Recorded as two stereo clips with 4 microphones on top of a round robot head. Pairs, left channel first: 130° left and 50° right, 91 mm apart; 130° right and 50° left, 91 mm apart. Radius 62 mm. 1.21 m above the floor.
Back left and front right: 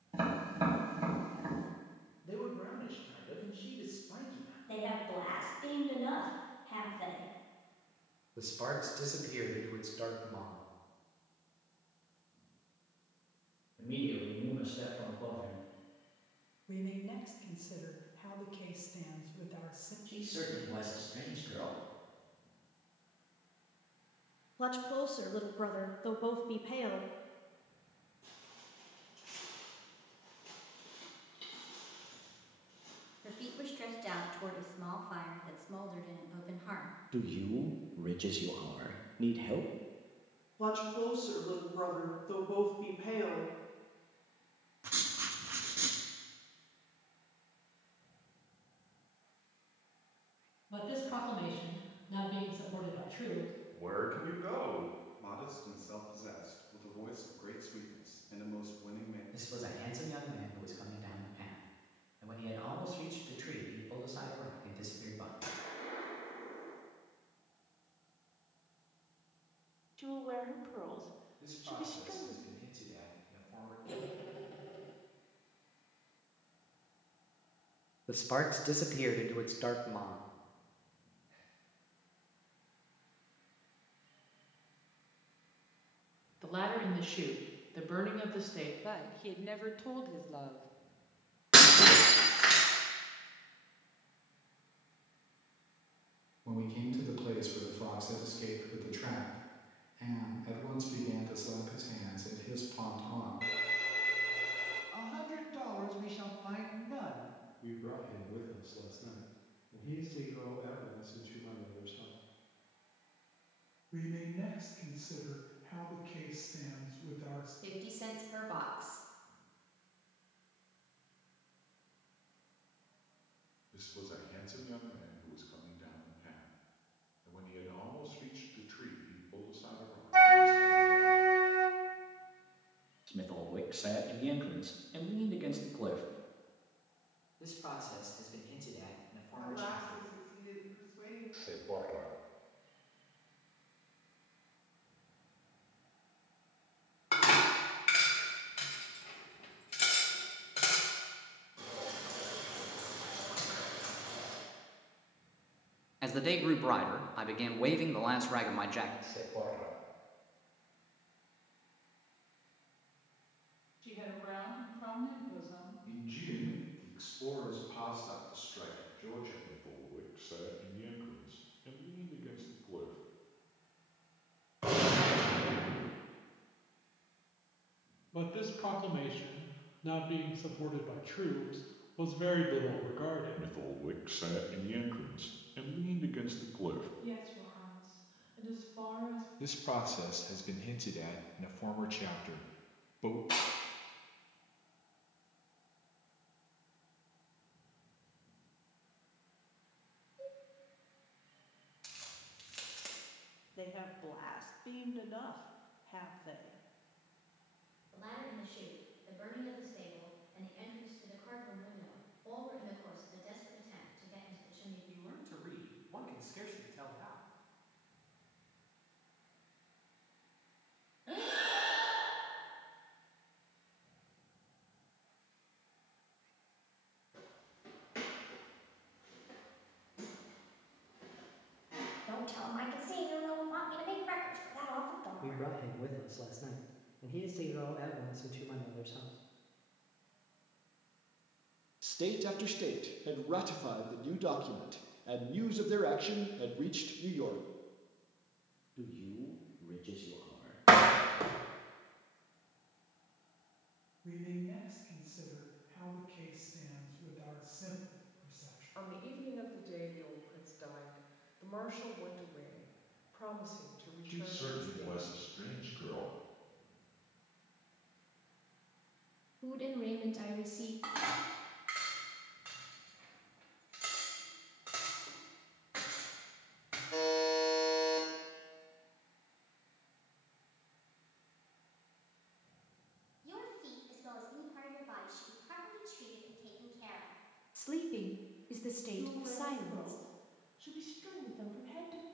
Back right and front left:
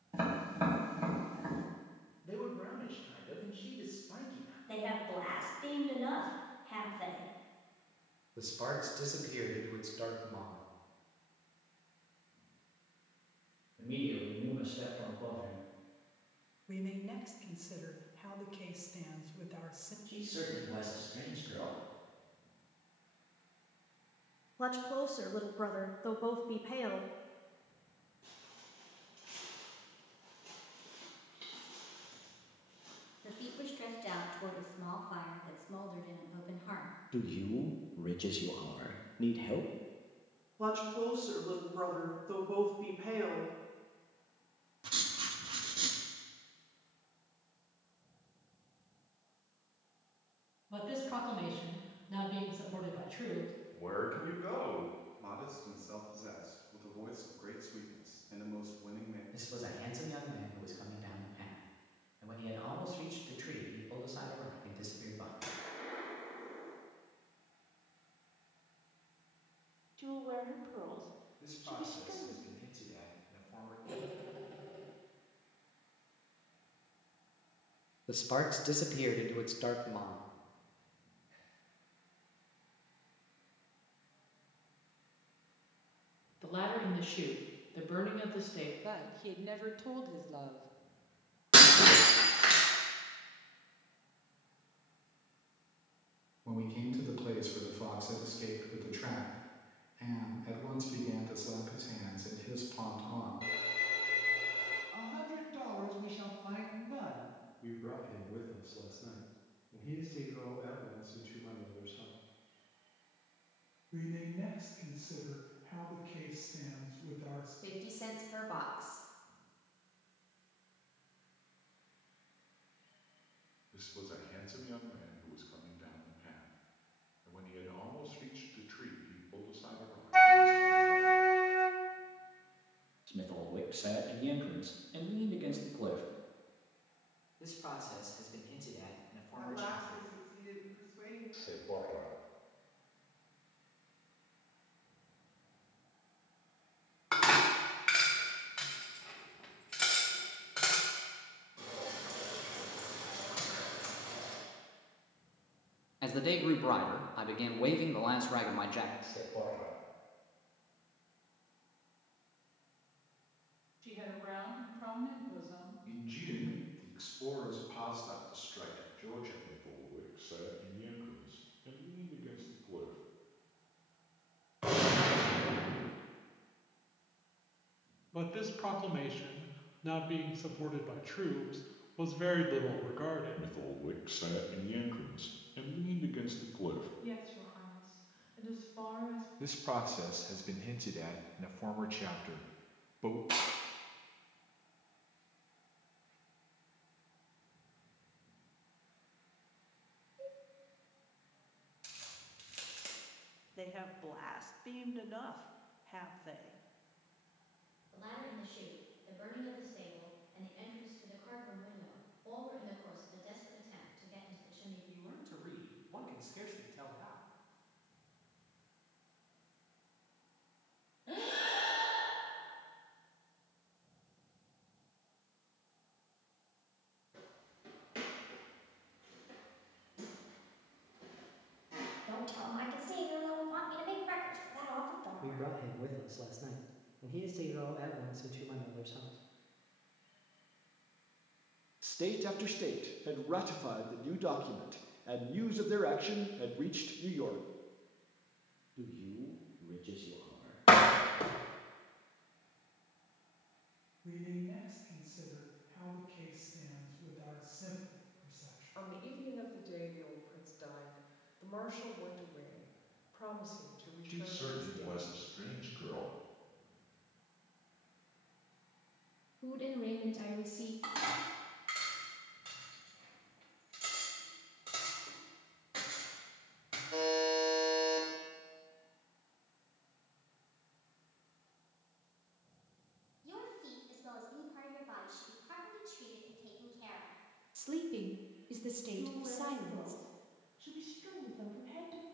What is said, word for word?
They were brownish, kind of, and she is spiky. They have blast beamed enough, have they? The sparks disappeared into its dark maw. Immediately, Numa stepped from above him. We may next consider how the case stands with our... She certainly was a strange girl. Watch closer, little brother, though both be pale. Her feet were stretched out toward a small fire that smoldered in an open hearth. Do you, rich as you are, need help? Watch closer, little brother, though both be pale. But this proclamation, not being supported by truth... Where can you go? Modest and self-possessed, with a voice of great sweetness, and a most winning man. This was a handsome young man who was coming down the path, and when he had almost reached the tree, he pulled aside a rock and disappeared behind it. She will wear her pearls. This process has been hinted at in a former... The sparks disappeared into its dark maw. The ladder in the chute, the burning of the stake. But he had never told his love. When we came to the place where the fox had escaped with the trap, Anne at once began to slap his hands and hiss Ponton. A hundred dollars we shall find none. We brought him with us last night, and he has taken all evidence into my mother's hut. We may next consider how the case stands with our... Fifty cents per box. This was a handsome young man who was coming down the path, and when he had almost reached the tree, he pulled aside a rock. Smith Oldwick sat in the entrance and leaned against the cliff. This process has been hinted at in a former chapter. At last I succeeded in persuading... C'est quoi? As the day grew brighter, I began waving the last rag of my jacket. She had a round and prominent bosom. In June, the explorers passed up the strait of Georgia. Oldwick sat in the entrance and leaned against the cliff. But this proclamation, not being supported by troops, was very little regarded. Smith Oldwick sat in the entrance and leaned against the cliff. Yes, Your Highness, and as far as... This process has been hinted at in a former chapter, but... They have blast beamed enough, have they? The ladder in the chute, the burning of the stable, and the entrance to the cardroom window, all were in the course of a desperate attempt to get into the chimney. If you learn to read, one can scarcely tell how. Don't tell him I can sing, or they'll want me to make records for that awful dog. We brought him with us last night, and he has taken all at once into my mother's hut. State after state had ratified the new document, and news of their action had reached New York. Do you, rich as you are... We may next consider how the case stands with our simple perception. On the evening of the day the old prince died, the marshal went away, promising to return. She certainly was a strange girl. Food and raiment I received. Your feet, as well as any part of your body, should be properly treated and taken care of. Sleeping is the state of silence. Should be strewn with them from head to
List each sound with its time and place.
0.1 s tapping: 5° right, 1.6 m
2.2 s a man speaking: 160° left, 1.1 m
4.7 s a woman speaking: 135° left, 2.5 m
8.4 s a man speaking: straight ahead, 1.4 m
13.8 s a man speaking: 80° left, 1.9 m
16.7 s a man speaking: 135° left, 1.1 m
20.1 s a man speaking: 5° left, 2 m
24.6 s a woman speaking: 160° left, 0.6 m
28.2 s footsteps: 5° left, 1.8 m; by 34.2 s 130° left, 4 m
33.2 s a woman speaking: 135° right, 1.0 m
37.1 s a man speaking: 90° right, 0.6 m
40.6 s a woman speaking: 110° left, 1.4 m
44.8 s writing: 15° left, 0.5 m
50.7 s a man speaking: 130° left, 2.5 m
53.7 s a man speaking: 90° right, 1.5 m
55.2 s a man speaking: 110° left, 1.3 m
59.3 s a man speaking: straight ahead, 2 m
65.4 s a gunshot: 135° left, 3 m
70.0 s a woman speaking: 40° left, 0.9 m
71.4 s a man speaking: 80° right, 2.0 m
73.8 s cutlery clinking: 110° left, 1.2 m
78.1 s a man speaking: 155° right, 0.6 m
81.3 s whispering: straight ahead, 0.7 m
86.4 s a woman speaking: 130° right, 1.1 m
88.8 s a woman speaking: 65° left, 0.6 m
91.5 s breaking glass: 25° left, 1.5 m
96.5 s a man speaking: 15° right, 1.8 m
103.4 s a violin: 140° right, 1.4 m
104.9 s a woman speaking: 40° left, 1.8 m
107.6 s a man speaking: 165° left, 3 m
113.9 s a man speaking: 60° left, 2 m
117.6 s a woman speaking: 75° right, 1.3 m
123.7 s a man speaking: 155° left, 1.5 m
130.1 s a flute: 45° right, 0.6 m
133.1 s a man speaking: 35° left, 1.1 m
137.4 s a man speaking: 175° left, 1.4 m
139.4 s a woman speaking: 105° left, 2.5 m
141.3 s a man speaking: 125° right, 1.0 m
147.1 s dishes clattering: 145° left, 0.6 m
151.6 s dripping: 5° left, 2.5 m
153.4 s a squeak: 160° left, 1.5 m
156.0 s a man speaking: 140° right, 0.6 m
159.0 s a man speaking: 105° right, 1.3 m
163.8 s a woman speaking: 100° left, 2 m
165.9 s a man speaking: 140° left, 1.9 m
169.4 s a man speaking: 55° left, 0.8 m
174.6 s a gunshot: 15° right, 1.0 m
178.1 s a man speaking: 140° left, 0.9 m
183.4 s a man speaking: 120° right, 0.7 m
187.0 s a woman speaking: 60° right, 2 m
189.4 s a man speaking: 120° left, 0.5 m
193.3 s tearing paper: 90° left, 0.6 m
200.2 s a cowbell: 65° left, 2.5 m
201.8 s a crack: 45° left, 0.9 m
203.6 s a woman speaking: 135° left, 0.6 m
207.9 s a woman speaking: 15° left, 2.5 m
214.9 s a man speaking: 10° left, 2.0 m
221.1 s breathing: 125° right, 1.4 m
227.1 s footsteps: 105° left, 1.2 m; by 232.0 s 65° left, 4.5 m
232.1 s a woman speaking: 65° left, 1.7 m
235.2 s a man speaking: 85° left, 0.7 m
241.8 s a man speaking: 20° right, 0.6 m
248.8 s a man speaking: 60° left, 0.6 m
250.7 s a door slam: 100° right, 0.9 m
254.0 s a man speaking: 15° left, 1.5 m
258.8 s a woman speaking: 165° right, 1.5 m
264.0 s a man speaking: 140° left, 1.4 m
269.4 s a woman speaking: 140° right, 0.6 m
270.8 s dishes clattering: 20° left, 0.7 m
276.9 s a buzzer: 70° left, 1.1 m
283.2 s a woman speaking: 5° left, 2 m
287.6 s a woman speaking: 60° left, 0.7 m
288.9 s a woman speaking: 40° left, 1.2 m